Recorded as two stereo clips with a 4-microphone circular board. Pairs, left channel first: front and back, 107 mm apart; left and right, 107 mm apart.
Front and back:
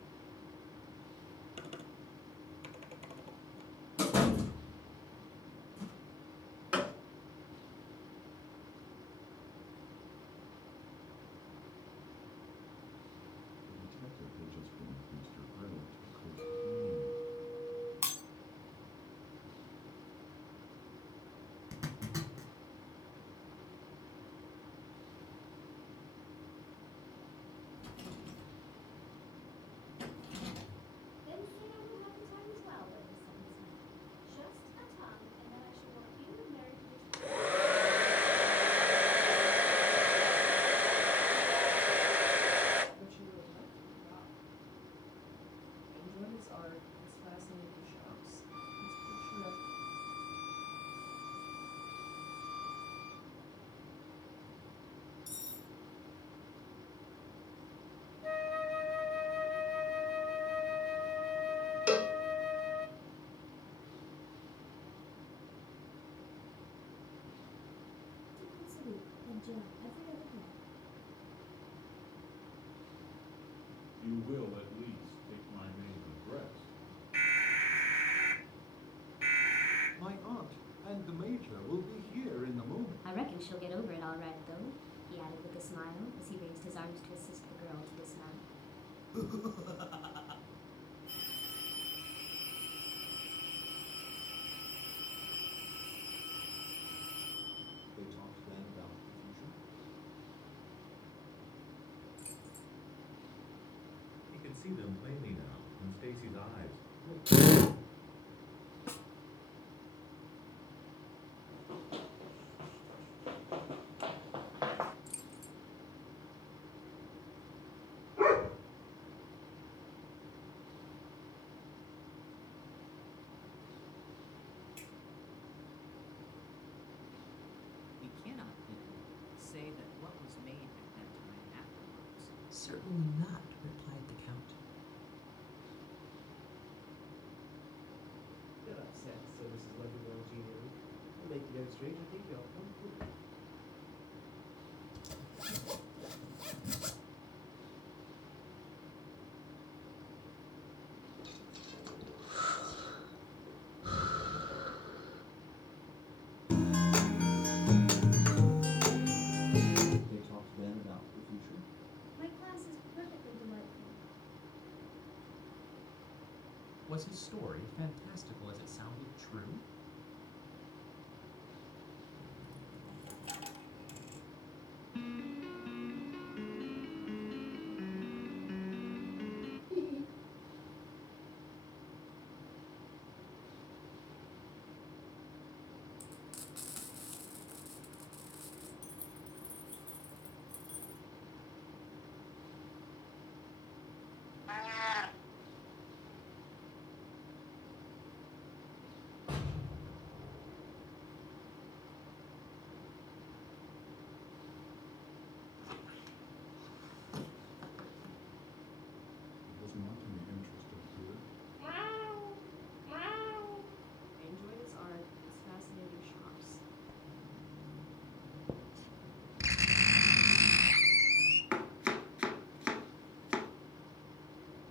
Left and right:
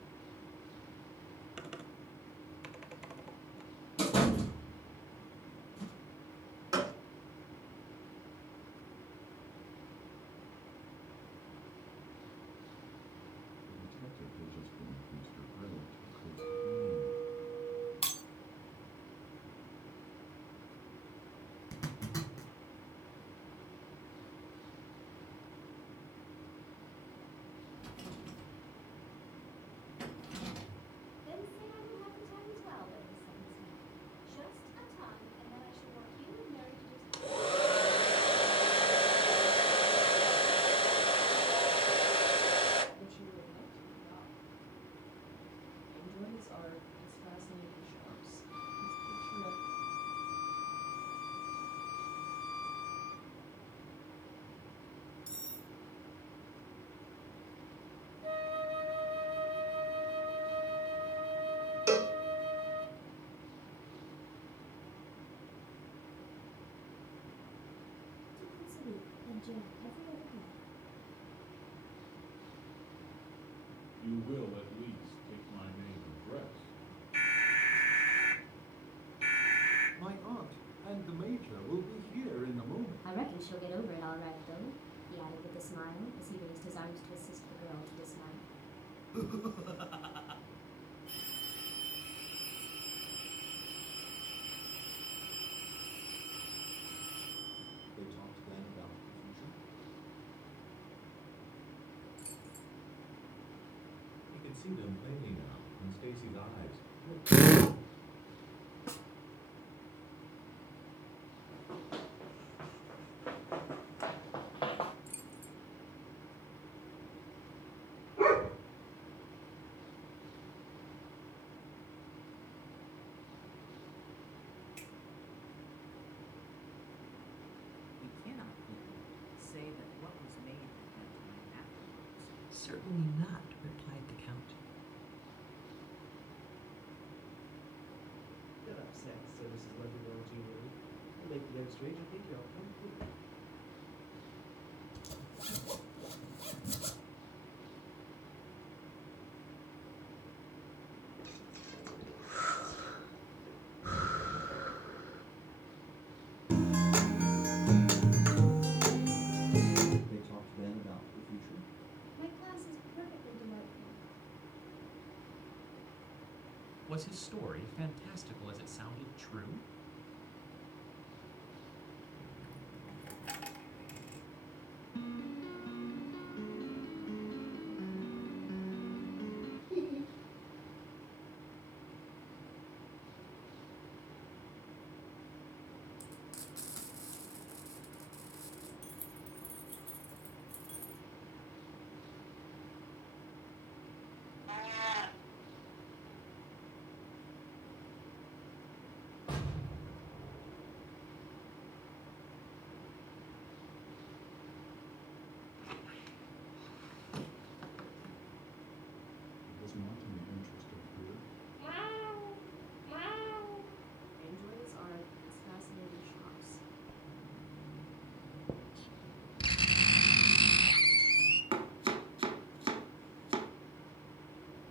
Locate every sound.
1.6 s typing on a keyboard: 175° right, 0.7 m
4.0 s a door slam: 105° left, 4 m
6.7 s a gunshot: 115° right, 1.3 m
13.7 s a man speaking: 130° left, 1.1 m
16.4 s a clink: 110° left, 2.5 m
18.0 s breaking glass: 115° left, 1.9 m
21.7 s a zipper: 135° left, 1.5 m
27.8 s a rattle: 170° right, 3 m
31.2 s a woman speaking: 175° right, 5 m
37.1 s a hair dryer: 105° left, 0.8 m
43.0 s a woman speaking: 105° left, 3 m
45.9 s a woman speaking: 110° left, 5 m
48.5 s a violin: 175° left, 2 m
55.3 s cutlery clinking: 165° left, 1.0 m
58.2 s a flute: 95° right, 0.8 m
61.9 s a cowbell: 120° right, 0.7 m
68.4 s a woman speaking: 55° left, 3.5 m
74.0 s a man speaking: 125° left, 4.5 m
77.1 s an alarm: 105° left, 5 m
80.0 s a man speaking: 55° right, 1.1 m
83.0 s a woman speaking: 80° left, 1.2 m
89.1 s laughter: 25° left, 1.5 m
91.1 s a phone ringing: 120° left, 4 m
98.0 s a man speaking: 125° left, 4 m
102.2 s keys jangling: 70° left, 2.5 m
104.3 s a man speaking: 70° left, 2.5 m
107.3 s a drill: 160° right, 0.9 m
108.9 s a snare drum: 50° left, 0.7 m
111.5 s running footsteps: 175° left, 3.5 m; by 115.0 s 110° left, 0.8 m
115.1 s keys jangling: 100° right, 0.9 m
118.2 s a dog barking: 115° left, 5 m
124.8 s a finger snap: 170° left, 4.5 m
128.0 s a man speaking: 90° left, 1.1 m
132.5 s a woman speaking: 20° left, 1.3 m
138.7 s a man speaking: 110° left, 5 m
143.0 s a drawer: 100° left, 1.6 m
144.9 s a zipper: 100° left, 0.9 m
151.2 s breathing: 155° left, 1.7 m
156.5 s a guitar: 50° right, 1.3 m
160.1 s a man speaking: 155° left, 3 m
162.2 s a woman speaking: 60° left, 2.5 m
166.9 s a man speaking: straight ahead, 1.3 m
172.2 s a dropped coin: 165° left, 0.9 m
174.9 s a piano: 90° left, 0.6 m
179.7 s laughter: 170° right, 4 m
186.0 s frying: 90° left, 1.8 m
188.8 s keys jangling: 175° left, 1.1 m
194.5 s a cat meowing: 80° right, 0.9 m
199.3 s an explosion: 135° left, 2.5 m
205.6 s a squeak: 165° left, 1.2 m
209.5 s a man speaking: 120° left, 2.5 m
211.6 s a cat meowing: 100° left, 1.7 m
214.2 s a woman speaking: 60° right, 1.6 m
216.9 s writing: 120° left, 0.6 m
221.5 s chopping: 105° right, 1.1 m